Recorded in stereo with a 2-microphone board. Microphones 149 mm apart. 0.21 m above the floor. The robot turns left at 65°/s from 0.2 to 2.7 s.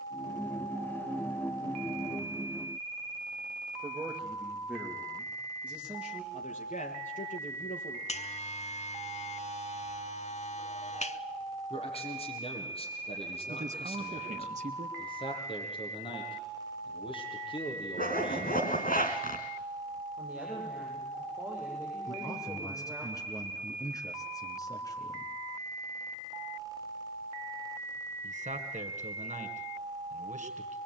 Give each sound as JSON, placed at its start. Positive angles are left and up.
{"t": 3.8, "sound": "a man speaking", "side_deg": -5, "distance_m": 4.5}
{"t": 6.3, "sound": "a man speaking", "side_deg": 60, "distance_m": 3.5}
{"t": 8.1, "sound": "a buzzer", "side_deg": 50, "distance_m": 0.6}
{"t": 11.7, "sound": "a man speaking", "side_deg": 40, "distance_m": 6.0}
{"t": 13.5, "sound": "a man speaking", "side_deg": -55, "distance_m": 1.7}
{"t": 15.0, "sound": "a man speaking", "side_deg": 35, "distance_m": 6.5}
{"t": 18.0, "sound": "a zipper", "side_deg": 70, "distance_m": 3.0}
{"t": 20.2, "sound": "a woman speaking", "side_deg": -10, "distance_m": 9.0}
{"t": 22.1, "sound": "a man speaking", "side_deg": 25, "distance_m": 3.0}
{"t": 28.2, "sound": "a man speaking", "side_deg": -55, "distance_m": 2.0}